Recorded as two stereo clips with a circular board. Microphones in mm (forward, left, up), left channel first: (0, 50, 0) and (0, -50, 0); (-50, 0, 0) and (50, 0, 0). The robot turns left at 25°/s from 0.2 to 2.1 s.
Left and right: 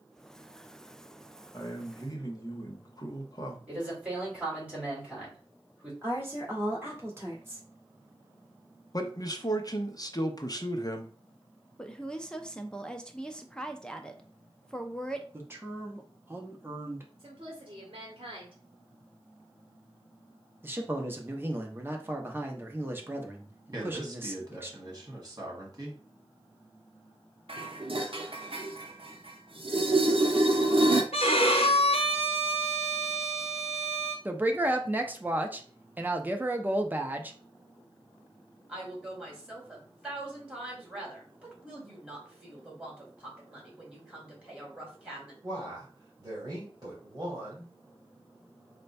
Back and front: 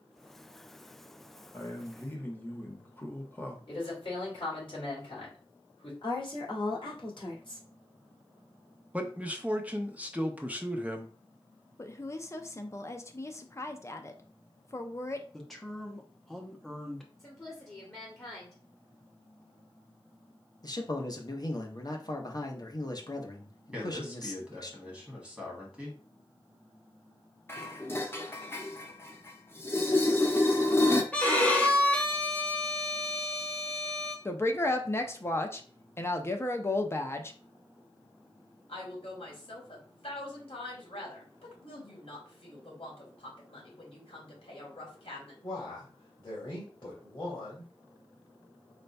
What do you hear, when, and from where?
1.5 s a man speaking: 130° left, 1.0 m; by 3.6 s 120° left, 1.0 m
3.7 s a man speaking: 165° right, 2.5 m
6.0 s a woman speaking: 150° right, 1.9 m
8.9 s a man speaking: 70° left, 0.6 m
11.8 s a woman speaking: 165° left, 0.5 m
15.3 s a man speaking: 95° right, 0.8 m
17.2 s a woman speaking: 120° right, 1.2 m
20.6 s a man speaking: 150° right, 0.8 m
23.7 s a man speaking: 75° right, 1.4 m
27.5 s dishes clattering: 115° right, 0.7 m
31.1 s a violin: 105° left, 0.9 m
34.2 s a woman speaking: 145° right, 0.6 m
38.7 s a woman speaking: 170° right, 2.5 m
45.4 s a man speaking: 140° right, 2 m